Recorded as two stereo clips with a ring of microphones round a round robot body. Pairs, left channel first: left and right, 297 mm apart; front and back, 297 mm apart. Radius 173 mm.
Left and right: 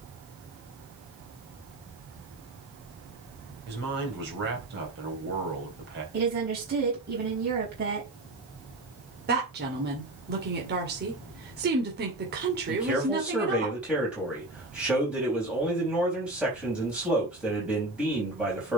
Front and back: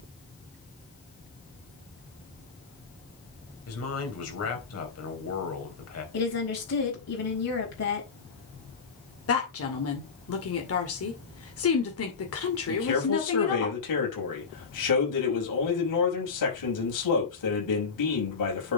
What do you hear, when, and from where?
3.7 s a man speaking: 35° right, 3.5 m
6.1 s a woman speaking: 30° right, 4.5 m
9.3 s a woman speaking: 35° right, 2.5 m
12.7 s a man speaking: 5° right, 5.5 m